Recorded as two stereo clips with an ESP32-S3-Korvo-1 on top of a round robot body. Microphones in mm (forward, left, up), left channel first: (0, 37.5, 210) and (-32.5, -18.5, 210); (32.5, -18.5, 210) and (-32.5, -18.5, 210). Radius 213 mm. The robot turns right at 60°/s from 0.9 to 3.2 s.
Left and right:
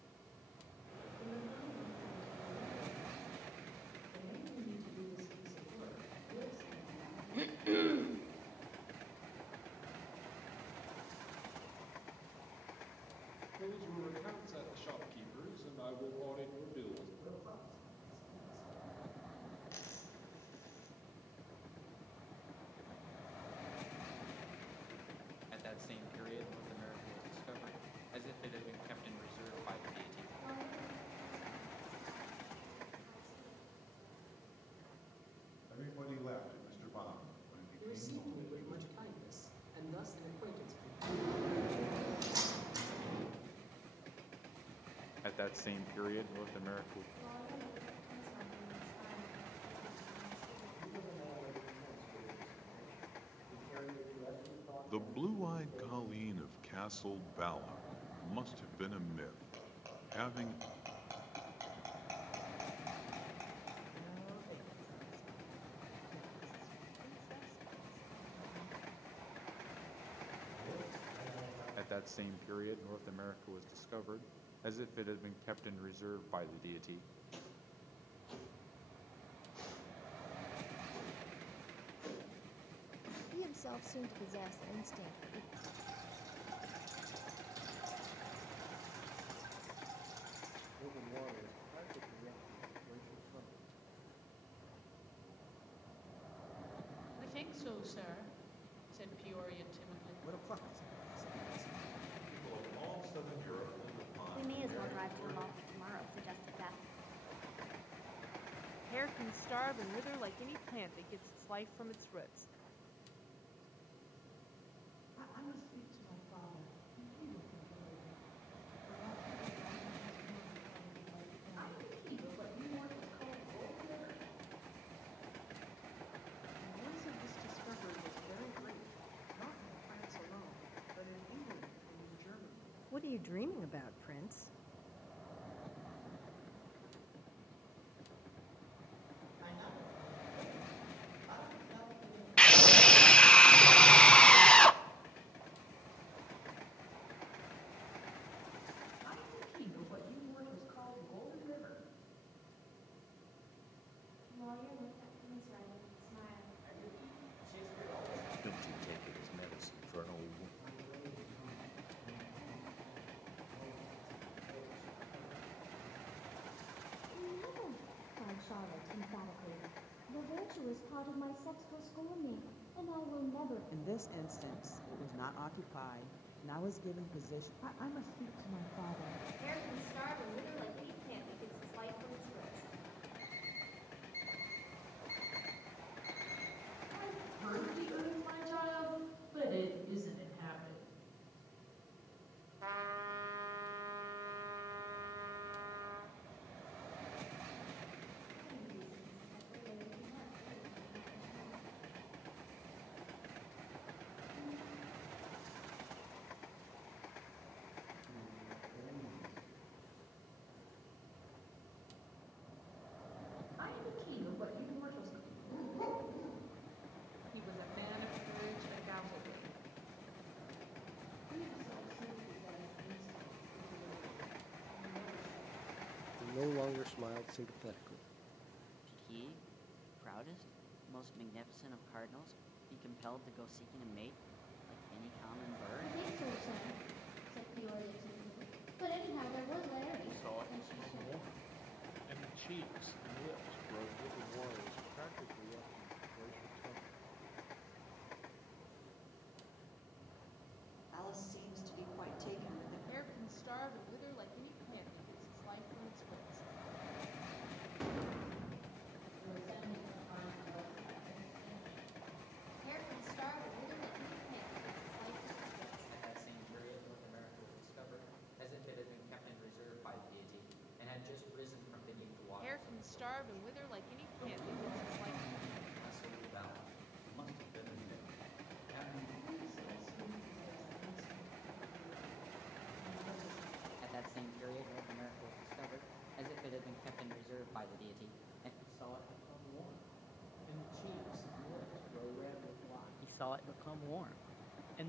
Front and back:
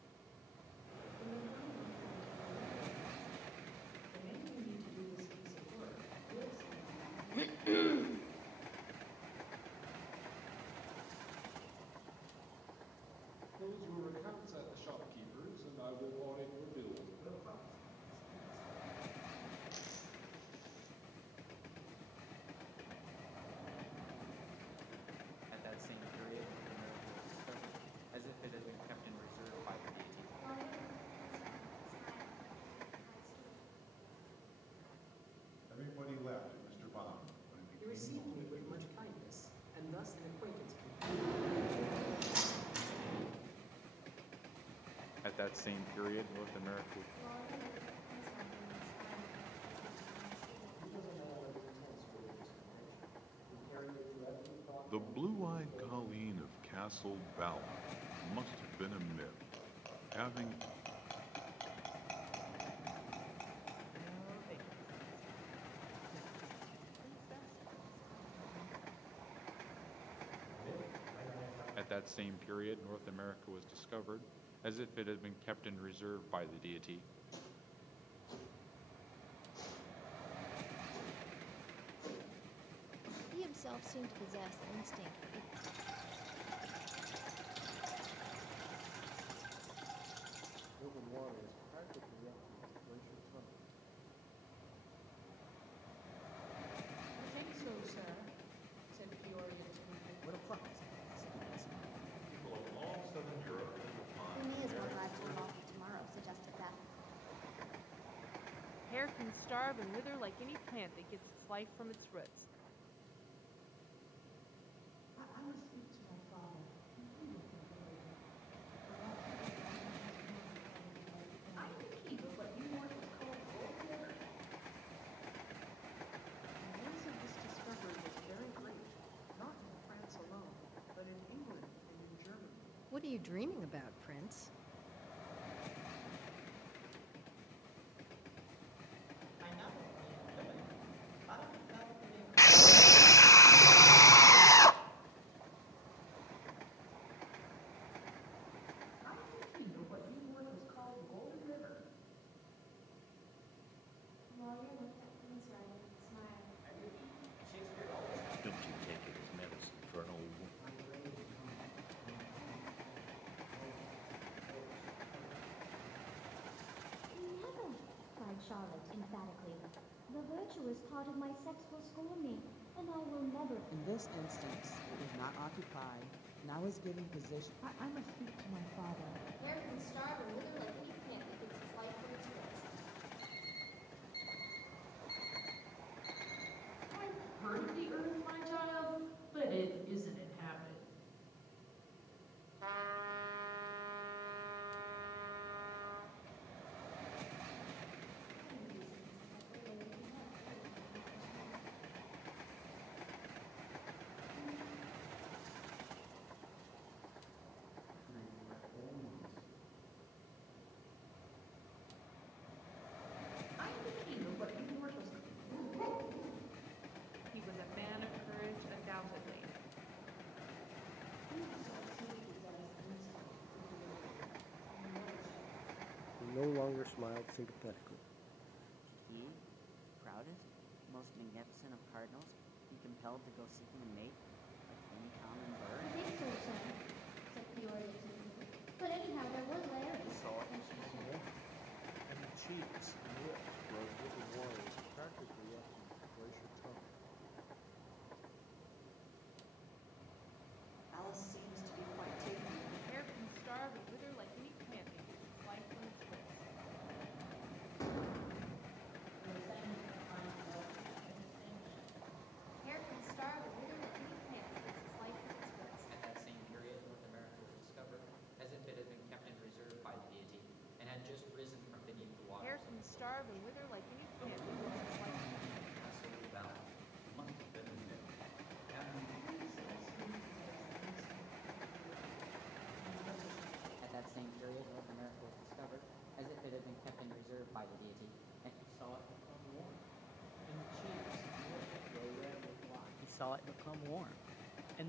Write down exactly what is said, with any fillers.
Remembering what happened in your life. The main reason to do this piece of work is in fact those were accounts at the shopkeepers, and I will audit your bills. No problem. At that same period, North America was discovered, as if it had been kept in reserve by a deity. Everybody laughed at Mister Bond. He received me with much kindness, and thus an acquaintance became. At that same period, North America. He was a man of intense greatness of nature. He carried it to every thought. The blue-eyed Colleen of Castle Bala must have been a myth, having. At that same period, North America was discovered, as if it had been kept in reserve by the deity. He himself seemed to possess an instinct for equal. Urban water is practically empty with glacial tunnels. I think so, sir, said Peoria timidly. What o'clock is it? People of all southern Europe look upon. We may as well drive to Amalfi tomorrow, suggested Beth. Hair can starve and wither like any plant that gets its life from its roots. I, I must speak to my father. He will think it over. Perhaps he will write me once more on how he would like it done. I think he would, but you know what was called gold digger? The noise of this discovery was very great, not in France alone, but in England and in Germany. What are you dreaming about, Prince? I not only enjoy it, but I felt it in. I think he knew, but you know what was called Golden River. Lawyer looked at Prince Riley and smiled. And you eat. Shakespeare always helped. Don't you take it as medicine for an old woman? My brain is numb, and my tongue is cold. Oh, it's a most colorful landscape. Never, cried Charlotte emphatically. The virtuous part of my sex will scorn me, and I will never. In this instance, it was not occupied, and I was given position. I, I must speak to my father. Hair can starve and wither like any plant that gets its life from its roots. I've heard of the earth, my child, but it isn't inhabited. I think he knew, but you know what was. He was a man of courage, undoubtedly. He himself seemed to possess an instinct for equilibrium. He never smiled. He no longer smiled sympathetically. Did he, proudest, most magnificent of cardinals, be compelled to go seeking a mate like any common bird? I think so, sir, said Peoria timidly. But anyhow, there was Larry. She saw it and she said more. And the cheeks and lips broke. Urban water is practically empty with glacial tunnels. Alice seems to be quite taken with it. Hair can starve and wither like any plant that gets its life from its roots. The Yosemite defines wealthy by distinction. Hair can starve and wither like any plant that gets its life from its roots. At that same period, North America was discovered, as if it had been kept in reserve by the deity, and had just risen from beneath the water. Hair can starve and wither like any plant that gets its life. The Castle Bala must have been a myth. Having he himself seemed to possess an instinct for equilibrium. He never smiled. At that same period, North America was discovered, as if it had been kept in reserve by the deity, and he saw it become warm. And the cheeks and lips grow red with wine. He saw it become warm. And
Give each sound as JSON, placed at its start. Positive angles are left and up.
{"t": 1.2, "sound": "a woman speaking", "azimuth_deg": 145, "distance_m": 5.5}
{"t": 7.3, "sound": "throat clearing", "azimuth_deg": -60, "distance_m": 0.9}
{"t": 13.6, "sound": "a man speaking", "azimuth_deg": 125, "distance_m": 2.0}
{"t": 17.2, "sound": "a man speaking", "azimuth_deg": -85, "distance_m": 8.5}
{"t": 19.7, "sound": "a dropped coin", "azimuth_deg": 10, "distance_m": 1.9}
{"t": 25.5, "sound": "a man speaking", "azimuth_deg": 135, "distance_m": 1.9}
{"t": 30.3, "sound": "a woman speaking", "azimuth_deg": -80, "distance_m": 5.5}
{"t": 35.7, "sound": "a man speaking", "azimuth_deg": 70, "distance_m": 4.5}
{"t": 37.8, "sound": "a man speaking", "azimuth_deg": -135, "distance_m": 2.5}
{"t": 41.0, "sound": "a door slam", "azimuth_deg": -105, "distance_m": 6.0}
{"t": 45.2, "sound": "a man speaking", "azimuth_deg": 30, "distance_m": 0.8}
{"t": 47.1, "sound": "a woman speaking", "azimuth_deg": -60, "distance_m": 6.0}
{"t": 50.8, "sound": "a man speaking", "azimuth_deg": -10, "distance_m": 4.0}
{"t": 54.9, "sound": "a man speaking", "azimuth_deg": 130, "distance_m": 0.8}
{"t": 59.5, "sound": "cutlery clinking", "azimuth_deg": -70, "distance_m": 4.0}
{"t": 63.9, "sound": "a woman speaking", "azimuth_deg": 70, "distance_m": 2.0}
{"t": 70.4, "sound": "a man speaking", "azimuth_deg": -90, "distance_m": 6.0}
{"t": 71.8, "sound": "a man speaking", "azimuth_deg": -110, "distance_m": 0.6}
{"t": 77.3, "sound": "footsteps", "azimuth_deg": -25, "distance_m": 1.4}
{"t": 83.3, "sound": "a woman speaking", "azimuth_deg": 95, "distance_m": 0.5}
{"t": 85.5, "sound": "dripping", "azimuth_deg": -90, "distance_m": 1.9}
{"t": 90.8, "sound": "a man speaking", "azimuth_deg": -145, "distance_m": 1.2}
{"t": 97.2, "sound": "a woman speaking", "azimuth_deg": 145, "distance_m": 2.5}
{"t": 100.2, "sound": "a man speaking", "azimuth_deg": 35, "distance_m": 1.3}
{"t": 102.3, "sound": "a man speaking", "azimuth_deg": 70, "distance_m": 3.5}
{"t": 104.3, "sound": "a woman speaking", "azimuth_deg": 180, "distance_m": 1.5}
{"t": 108.9, "sound": "a woman speaking", "azimuth_deg": 35, "distance_m": 0.5}
{"t": 115.2, "sound": "a woman speaking", "azimuth_deg": 25, "distance_m": 4.0}
{"t": 121.6, "sound": "a woman speaking", "azimuth_deg": -75, "distance_m": 4.5}
{"t": 126.6, "sound": "a woman speaking", "azimuth_deg": 30, "distance_m": 1.6}
{"t": 132.9, "sound": "a woman speaking", "azimuth_deg": 90, "distance_m": 0.6}
{"t": 139.4, "sound": "a man speaking", "azimuth_deg": -95, "distance_m": 5.5}
{"t": 142.4, "sound": "a scream", "azimuth_deg": -10, "distance_m": 0.6}
{"t": 149.0, "sound": "a woman speaking", "azimuth_deg": 35, "distance_m": 4.5}
{"t": 154.3, "sound": "a woman speaking", "azimuth_deg": -50, "distance_m": 3.0}
{"t": 156.6, "sound": "a man speaking", "azimuth_deg": -80, "distance_m": 8.0}
{"t": 158.4, "sound": "a man speaking", "azimuth_deg": 55, "distance_m": 1.0}
{"t": 160.6, "sound": "a man speaking", "azimuth_deg": -105, "distance_m": 6.5}
{"t": 167.2, "sound": "a woman speaking", "azimuth_deg": 75, "distance_m": 1.2}
{"t": 173.7, "sound": "a woman speaking", "azimuth_deg": 20, "distance_m": 0.7}
{"t": 177.6, "sound": "a woman speaking", "azimuth_deg": 100, "distance_m": 0.9}
{"t": 179.4, "sound": "a woman speaking", "azimuth_deg": 0, "distance_m": 4.0}
{"t": 183.2, "sound": "an alarm clock", "azimuth_deg": 10, "distance_m": 3.0}
{"t": 186.9, "sound": "a woman speaking", "azimuth_deg": -75, "distance_m": 7.5}
{"t": 192.6, "sound": "a trumpet", "azimuth_deg": -155, "distance_m": 0.9}
{"t": 198.3, "sound": "a woman speaking", "azimuth_deg": -10, "distance_m": 4.0}
{"t": 204.4, "sound": "a ringtone", "azimuth_deg": -55, "distance_m": 3.5}
{"t": 207.9, "sound": "a man speaking", "azimuth_deg": -70, "distance_m": 7.5}
{"t": 213.6, "sound": "a woman speaking", "azimuth_deg": -85, "distance_m": 4.5}
{"t": 215.3, "sound": "a dog barking", "azimuth_deg": 70, "distance_m": 3.0}
{"t": 217.3, "sound": "a woman speaking", "azimuth_deg": -130, "distance_m": 2.0}
{"t": 221.3, "sound": "a woman speaking", "azimuth_deg": -35, "distance_m": 2.5}
{"t": 226.2, "sound": "a man speaking", "azimuth_deg": -40, "distance_m": 0.5}
{"t": 228.9, "sound": "a man speaking", "azimuth_deg": 140, "distance_m": 0.8}
{"t": 235.8, "sound": "a woman speaking", "azimuth_deg": 45, "distance_m": 2.0}
{"t": 240.0, "sound": "a man speaking", "azimuth_deg": 0, "distance_m": 1.2}
{"t": 244.0, "sound": "a man speaking", "azimuth_deg": 0, "distance_m": 1.0}
{"t": 250.9, "sound": "a woman speaking", "azimuth_deg": 45, "distance_m": 3.0}
{"t": 252.9, "sound": "a woman speaking", "azimuth_deg": 65, "distance_m": 1.8}
{"t": 257.8, "sound": "an explosion", "azimuth_deg": -35, "distance_m": 1.6}
{"t": 259.2, "sound": "a woman speaking", "azimuth_deg": -90, "distance_m": 6.0}
{"t": 262.6, "sound": "a woman speaking", "azimuth_deg": 55, "distance_m": 3.0}
{"t": 265.9, "sound": "a man speaking", "azimuth_deg": 100, "distance_m": 3.5}
{"t": 272.4, "sound": "a woman speaking", "azimuth_deg": -35, "distance_m": 0.9}
{"t": 274.1, "sound": "a man speaking", "azimuth_deg": 70, "distance_m": 4.0}
{"t": 279.2, "sound": "a woman speaking", "azimuth_deg": -80, "distance_m": 8.0}
{"t": 283.8, "sound": "a man speaking", "azimuth_deg": 145, "distance_m": 1.1}
{"t": 288.6, "sound": "a man speaking", "azimuth_deg": 80, "distance_m": 1.5}
{"t": 293.0, "sound": "a man speaking", "azimuth_deg": 20, "distance_m": 0.6}